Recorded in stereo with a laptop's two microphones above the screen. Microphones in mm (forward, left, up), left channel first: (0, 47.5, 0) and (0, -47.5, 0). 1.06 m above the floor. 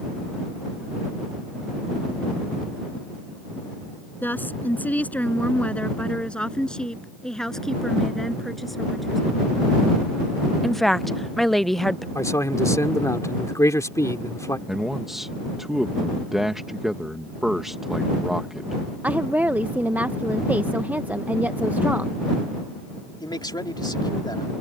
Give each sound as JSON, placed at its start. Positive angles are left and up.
{"t": 4.2, "sound": "a woman speaking", "side_deg": 20}
{"t": 10.6, "sound": "a woman speaking", "side_deg": 0}
{"t": 12.2, "sound": "a man speaking", "side_deg": 35}
{"t": 14.7, "sound": "a man speaking", "side_deg": -5}
{"t": 19.0, "sound": "a woman speaking", "side_deg": -20}
{"t": 23.2, "sound": "a man speaking", "side_deg": 50}